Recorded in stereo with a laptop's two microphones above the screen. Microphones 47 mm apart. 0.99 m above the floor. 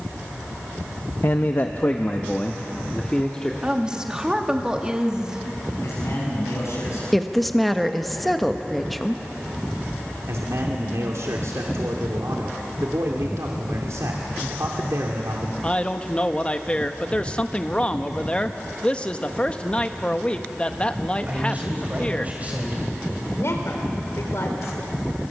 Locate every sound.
1.2 s a man speaking: 55° left (ahead or behind), 1.0 m; by 3.5 s 15° left (ahead or behind), 2.5 m
3.6 s a woman speaking: 15° right (ahead or behind), 1.5 m
5.8 s a man speaking: 80° left, 8 m
7.1 s a woman speaking: centre (ahead or behind), 1.5 m
10.3 s a man speaking: 80° right, 2.5 m
15.6 s a man speaking: 25° left (ahead or behind), 0.8 m
21.3 s a man speaking: 30° right (ahead or behind), 4.5 m
23.3 s a woman speaking: 70° left (ahead or behind), 3.5 m